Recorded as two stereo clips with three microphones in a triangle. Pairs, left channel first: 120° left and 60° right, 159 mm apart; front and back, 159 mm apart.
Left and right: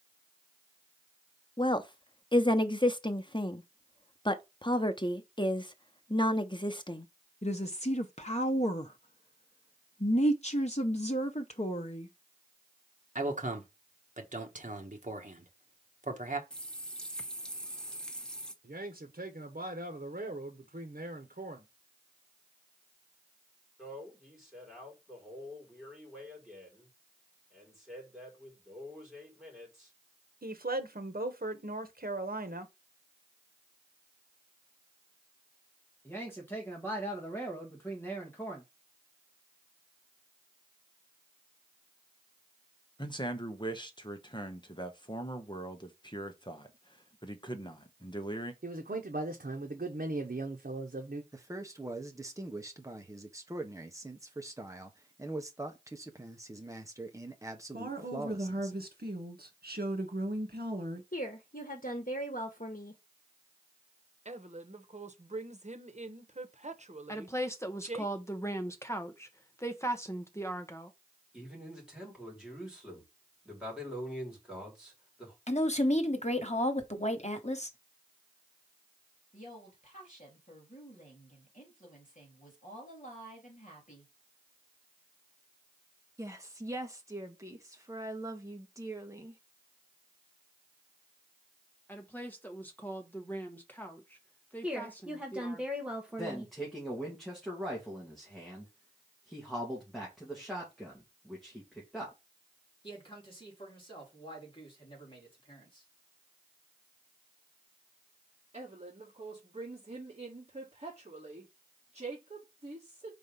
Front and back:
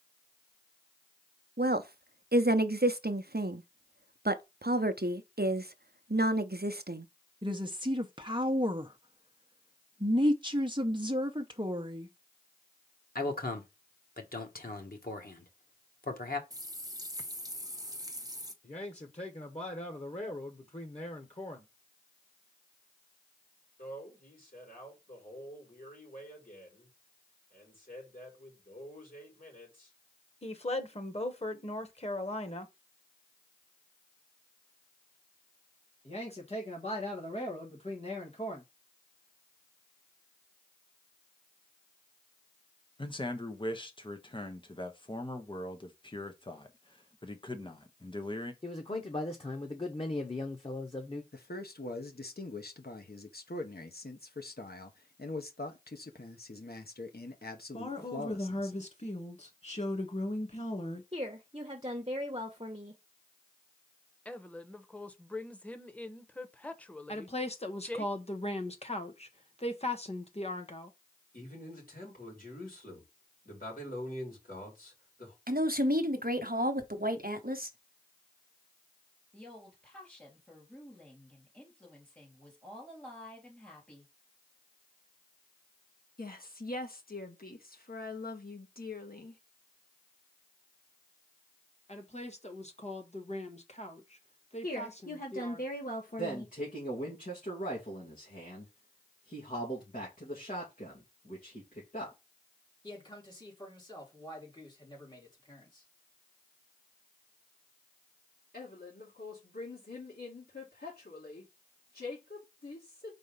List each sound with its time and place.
1.6 s a woman speaking: straight behind, 0.5 m
7.4 s a woman speaking: 135° left, 0.6 m
13.2 s a man speaking: 20° right, 1.5 m
16.5 s a running tap: 165° right, 0.7 m
18.6 s a man speaking: 45° right, 1.0 m
23.8 s a man speaking: 30° left, 4 m
30.4 s a woman speaking: 45° right, 1.1 m
36.0 s a man speaking: 45° left, 1.5 m
43.0 s a man speaking: 60° left, 1.0 m
48.6 s a man speaking: 55° right, 0.8 m
51.3 s a man speaking: 10° left, 1.1 m
57.7 s a woman speaking: 45° right, 1.9 m
61.1 s a woman speaking: 125° left, 1.0 m
64.2 s a woman speaking: 80° right, 0.8 m
67.1 s a woman speaking: 50° left, 1.0 m
71.3 s a man speaking: 25° left, 4 m
75.5 s a man speaking: 165° left, 0.9 m
79.3 s a woman speaking: 80° left, 3.5 m
86.2 s a woman speaking: 10° left, 1.3 m
91.9 s a woman speaking: 45° left, 1.5 m
94.6 s a woman speaking: 25° left, 1.2 m
96.2 s a man speaking: 30° left, 2.5 m
102.8 s a man speaking: 65° left, 3 m
108.5 s a woman speaking: 10° right, 2.5 m